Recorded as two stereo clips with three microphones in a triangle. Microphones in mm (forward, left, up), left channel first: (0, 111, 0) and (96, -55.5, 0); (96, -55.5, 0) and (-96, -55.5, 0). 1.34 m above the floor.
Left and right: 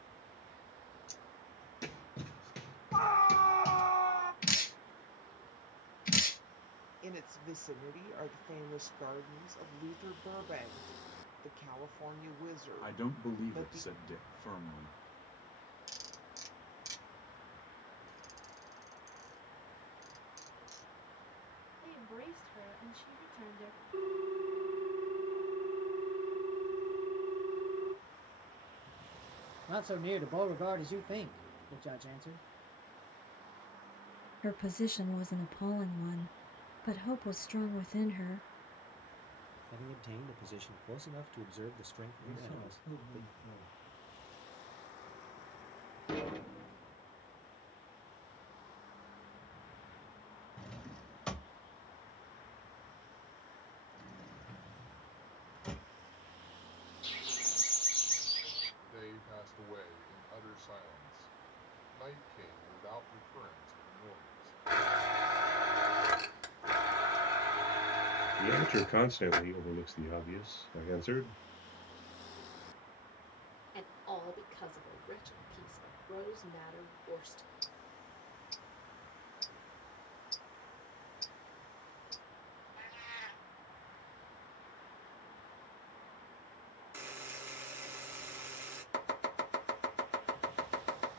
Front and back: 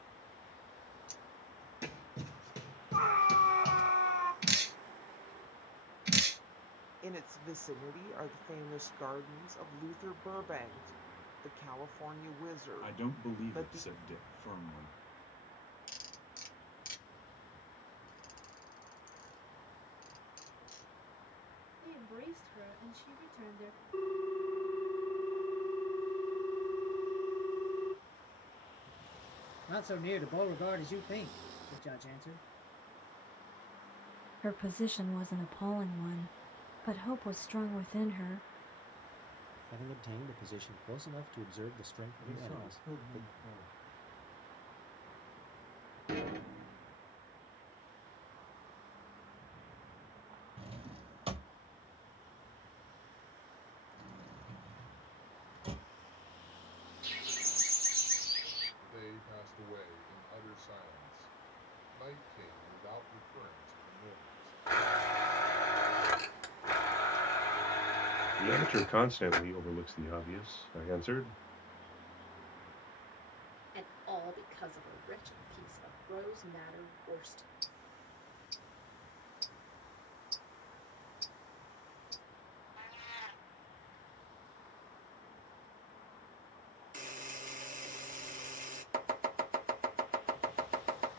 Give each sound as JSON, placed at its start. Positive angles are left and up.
{"t": 1.1, "sound": "footsteps", "azimuth_deg": 105, "distance_m": 1.5}
{"t": 2.9, "sound": "a scream", "azimuth_deg": -175, "distance_m": 1.9}
{"t": 4.4, "sound": "dripping", "azimuth_deg": 155, "distance_m": 0.6}
{"t": 7.0, "sound": "a woman speaking", "azimuth_deg": -100, "distance_m": 0.6}
{"t": 12.8, "sound": "a man speaking", "azimuth_deg": 50, "distance_m": 0.7}
{"t": 15.9, "sound": "cutlery clinking", "azimuth_deg": 10, "distance_m": 0.6}
{"t": 21.8, "sound": "a woman speaking", "azimuth_deg": -145, "distance_m": 1.6}
{"t": 23.9, "sound": "a ringtone", "azimuth_deg": -70, "distance_m": 0.7}
{"t": 29.7, "sound": "a man speaking", "azimuth_deg": 5, "distance_m": 0.5}
{"t": 34.4, "sound": "a woman speaking", "azimuth_deg": 80, "distance_m": 0.5}
{"t": 39.7, "sound": "a man speaking", "azimuth_deg": -115, "distance_m": 0.5}
{"t": 42.2, "sound": "a man speaking", "azimuth_deg": 95, "distance_m": 1.2}
{"t": 46.1, "sound": "dishes clattering", "azimuth_deg": 180, "distance_m": 0.8}
{"t": 50.6, "sound": "a drawer", "azimuth_deg": -160, "distance_m": 0.5}
{"t": 57.0, "sound": "a bird", "azimuth_deg": 175, "distance_m": 1.0}
{"t": 58.8, "sound": "a man speaking", "azimuth_deg": -150, "distance_m": 1.5}
{"t": 64.7, "sound": "a blender", "azimuth_deg": -40, "distance_m": 1.0}
{"t": 68.4, "sound": "a man speaking", "azimuth_deg": 85, "distance_m": 0.7}
{"t": 73.7, "sound": "a woman speaking", "azimuth_deg": -175, "distance_m": 1.5}
{"t": 77.6, "sound": "ticking", "azimuth_deg": -155, "distance_m": 1.8}
{"t": 82.8, "sound": "a cat meowing", "azimuth_deg": 135, "distance_m": 1.2}
{"t": 86.9, "sound": "a buzzer", "azimuth_deg": -135, "distance_m": 0.7}
{"t": 88.9, "sound": "chopping", "azimuth_deg": 140, "distance_m": 0.8}